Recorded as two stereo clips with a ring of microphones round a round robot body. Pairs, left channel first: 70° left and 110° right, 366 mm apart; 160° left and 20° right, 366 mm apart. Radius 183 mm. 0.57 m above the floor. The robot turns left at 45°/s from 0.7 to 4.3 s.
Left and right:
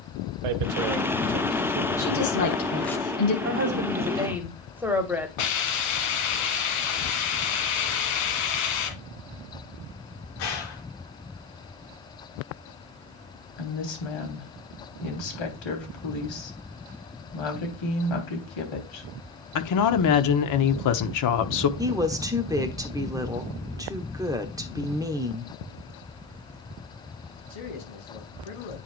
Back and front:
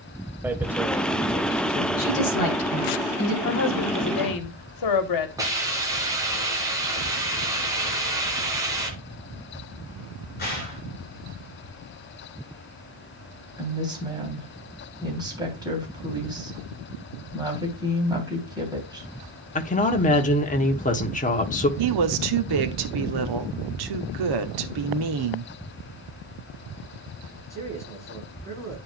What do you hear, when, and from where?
0.4 s tearing paper: 110° right, 0.6 m; by 3.0 s 150° left, 0.6 m
2.0 s a woman speaking: 150° left, 3 m; by 3.3 s 90° left, 3 m
3.4 s a woman speaking: 160° right, 1.4 m; by 5.3 s 165° left, 1.4 m
5.4 s a hiss: 60° left, 2.5 m
10.4 s a gunshot: 90° left, 6 m
13.6 s a woman speaking: 55° left, 3.5 m
19.6 s a woman speaking: 90° left, 1.1 m
21.8 s a woman speaking: 35° right, 1.1 m
27.5 s a man speaking: 75° left, 4.5 m